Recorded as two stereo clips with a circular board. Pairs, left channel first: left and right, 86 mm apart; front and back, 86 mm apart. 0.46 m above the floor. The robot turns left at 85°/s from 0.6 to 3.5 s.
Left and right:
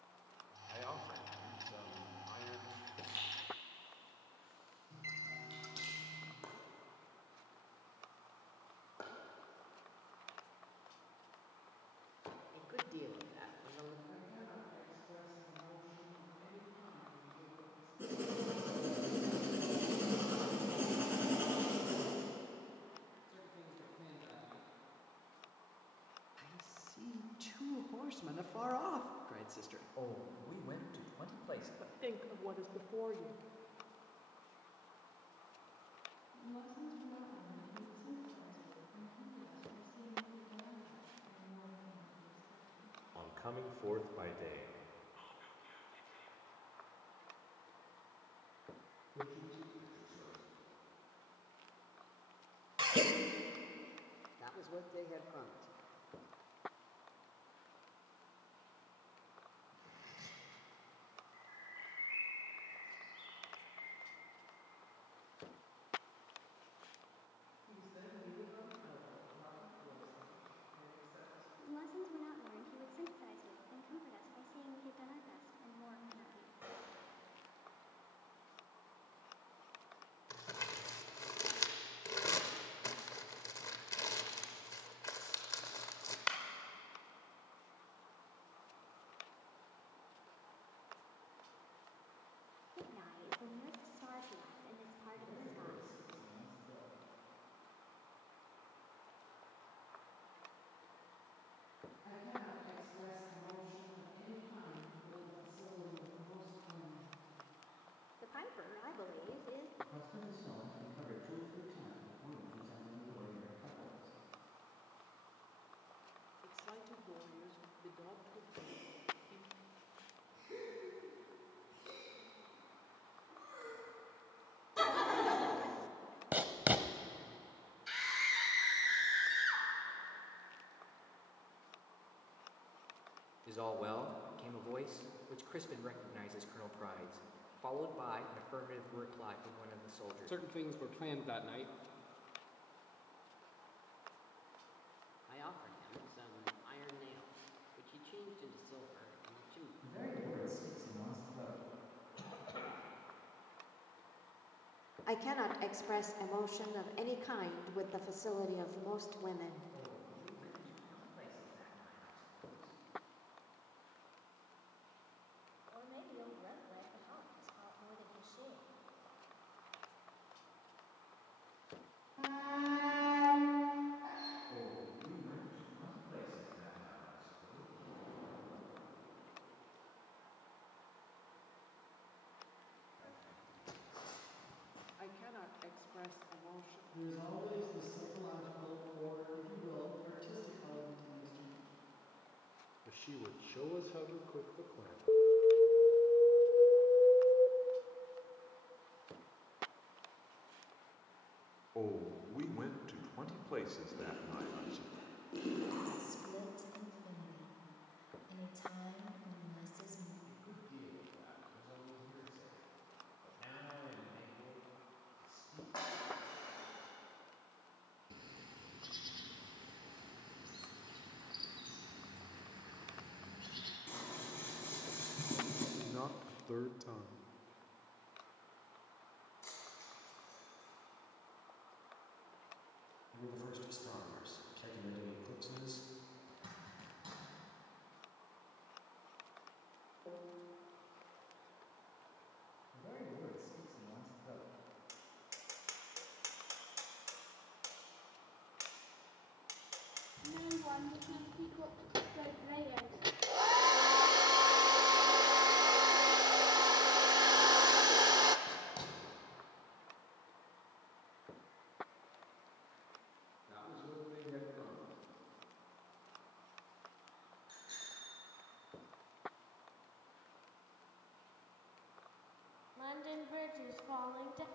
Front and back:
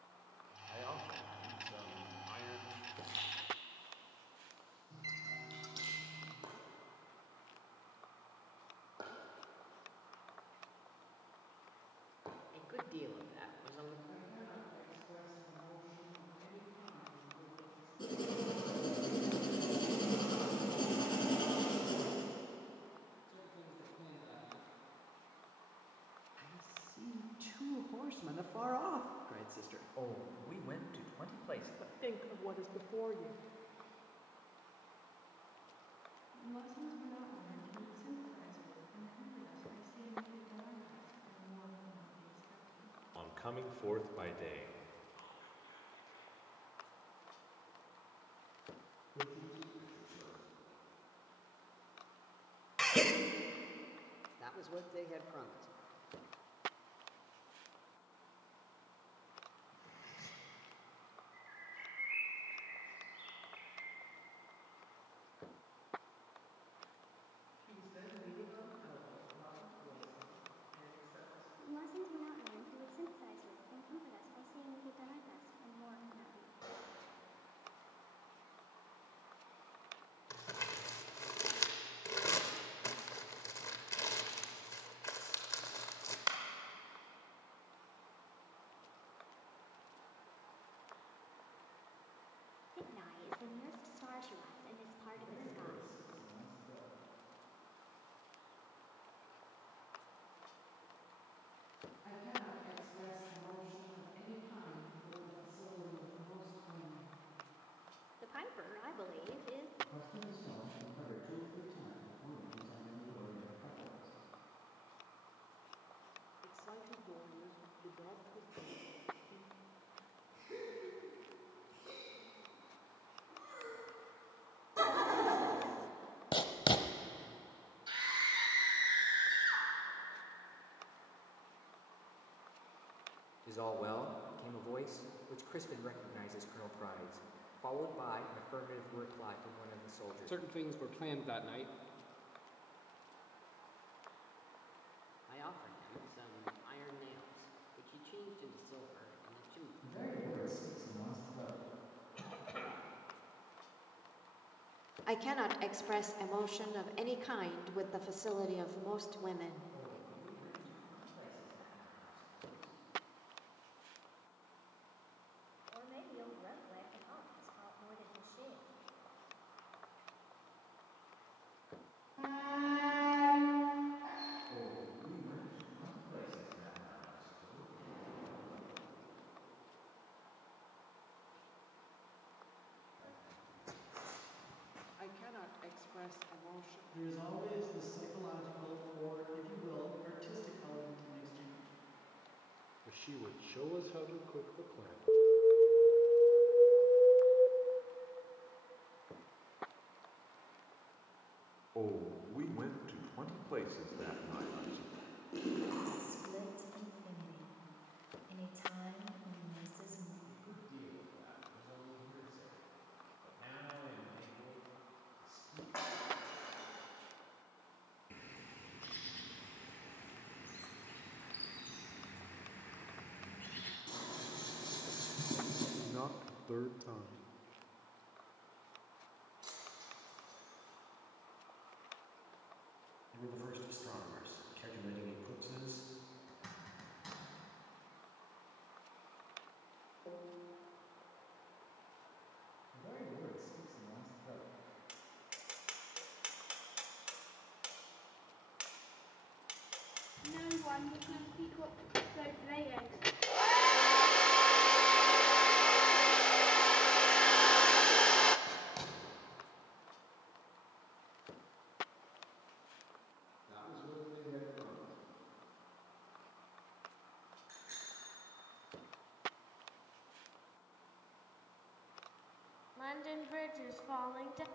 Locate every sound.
0.7 s a man speaking: 145° right, 1.7 m; by 2.6 s 55° left, 1.7 m
2.7 s a pop: 105° right, 6 m; by 5.9 s 175° right, 6 m
4.9 s a microwave: 140° right, 1.6 m
6.4 s chopping: 150° left, 4 m
12.5 s a man speaking: 125° right, 1.5 m
14.1 s a woman speaking: 40° left, 7.5 m
18.0 s writing: 25° right, 2.5 m
23.3 s a man speaking: 10° right, 5.5 m
26.4 s a man speaking: 170° right, 0.8 m
30.0 s a man speaking: 70° left, 1.6 m
31.8 s a woman speaking: 40° right, 0.9 m
36.3 s a woman speaking: 95° left, 3 m
43.1 s a man speaking: 90° right, 1.3 m
45.2 s whispering: 15° left, 1.9 m
49.1 s a man speaking: 55° right, 4 m
52.8 s a gasp: 85° right, 1.0 m
54.4 s a man speaking: 90° left, 1.0 m
59.7 s cutlery clinking: 50° right, 1.9 m
61.3 s a bird: 110° left, 1.4 m
67.7 s a woman speaking: 120° right, 7 m
71.6 s a woman speaking: 155° left, 1.0 m
76.6 s a gunshot: 30° right, 2 m
80.3 s crumpling: 45° left, 0.9 m
86.3 s a clap: 165° left, 1.1 m
92.7 s a woman speaking: 90° right, 1.0 m
95.2 s a man speaking: 60° left, 7.5 m
102.0 s a woman speaking: 70° left, 4 m
108.2 s a woman speaking: 110° left, 1.0 m
109.8 s a man speaking: 5° right, 3.5 m
116.4 s a woman speaking: 5° left, 1.3 m
118.5 s a gasp: 130° right, 5.5 m
124.8 s laughter: 170° left, 0.8 m
126.3 s writing: 20° right, 0.7 m
127.9 s a scream: straight behind, 3.5 m
133.5 s a man speaking: 20° right, 1.1 m
140.3 s a man speaking: 45° left, 0.8 m
145.3 s a man speaking: 40° left, 1.1 m
149.8 s a man speaking: 35° right, 4 m
152.2 s a cough: 75° left, 2 m
155.1 s a woman speaking: 100° left, 0.9 m
159.7 s a man speaking: 170° left, 7 m
165.7 s a woman speaking: 125° right, 1.7 m
172.2 s a shout: 135° right, 3.5 m
174.5 s a man speaking: 175° right, 5.5 m
177.7 s an explosion: 80° left, 3 m
183.0 s footsteps: 150° left, 1.5 m; by 184.9 s 100° left, 2 m
185.0 s a woman speaking: 60° left, 0.9 m
186.9 s a man speaking: 80° left, 4 m
192.8 s a man speaking: 130° left, 1.0 m
195.1 s an alarm: 70° left, 0.9 m
201.8 s a man speaking: 170° right, 1.3 m
203.9 s chewing: 55° left, 6.5 m
206.0 s a woman speaking: 115° left, 2.5 m
210.2 s a man speaking: 150° left, 2 m
215.7 s breaking glass: 60° left, 7 m
218.1 s a bird: 70° right, 1.6 m
223.9 s scissors: 25° left, 2.5 m
225.8 s a man speaking: 165° right, 0.7 m
229.4 s keys jangling: 145° left, 3 m
233.1 s a man speaking: 115° left, 2.5 m
236.3 s a zipper: 90° right, 4 m
240.1 s a piano: 10° left, 1.6 m
242.7 s a man speaking: 40° left, 2 m
244.9 s tapping: 115° right, 1.2 m
250.2 s a child speaking: 80° right, 0.6 m
253.2 s a hair dryer: 75° right, 0.5 m
258.5 s writing: 85° left, 1.9 m
263.5 s a man speaking: 160° right, 5 m
267.5 s a bicycle bell: 120° right, 5 m
272.8 s singing: 95° right, 0.8 m